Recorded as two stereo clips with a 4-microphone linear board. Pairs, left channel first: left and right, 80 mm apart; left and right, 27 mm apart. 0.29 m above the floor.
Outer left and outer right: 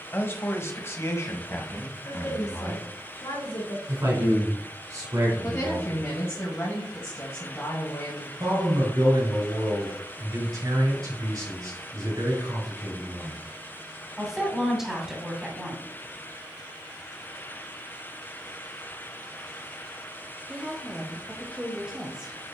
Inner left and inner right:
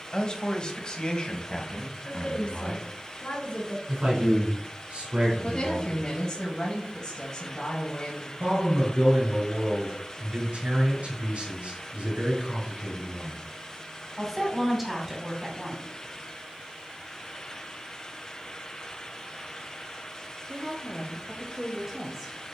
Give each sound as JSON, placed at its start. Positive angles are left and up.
{"t": 0.1, "sound": "a man speaking", "side_deg": 30, "distance_m": 1.1}
{"t": 2.0, "sound": "a woman speaking", "side_deg": 65, "distance_m": 3.5}
{"t": 3.9, "sound": "a man speaking", "side_deg": -50, "distance_m": 3.5}
{"t": 5.4, "sound": "a woman speaking", "side_deg": 35, "distance_m": 1.9}
{"t": 8.4, "sound": "a man speaking", "side_deg": -60, "distance_m": 4.5}
{"t": 14.2, "sound": "a woman speaking", "side_deg": -5, "distance_m": 2.5}
{"t": 20.5, "sound": "a woman speaking", "side_deg": -15, "distance_m": 1.4}